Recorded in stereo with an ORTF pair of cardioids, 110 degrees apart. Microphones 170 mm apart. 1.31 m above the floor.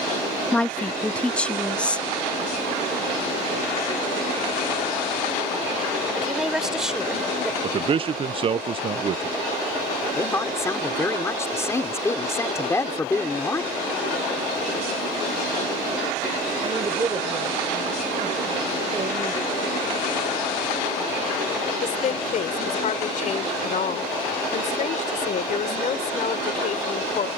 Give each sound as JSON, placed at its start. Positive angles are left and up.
{"t": 0.5, "sound": "a woman speaking", "azimuth_deg": 5}
{"t": 6.2, "sound": "a woman speaking", "azimuth_deg": -5}
{"t": 7.6, "sound": "a man speaking", "azimuth_deg": -35}
{"t": 10.2, "sound": "a woman speaking", "azimuth_deg": 15}
{"t": 16.6, "sound": "a woman speaking", "azimuth_deg": -25}
{"t": 21.8, "sound": "a woman speaking", "azimuth_deg": 45}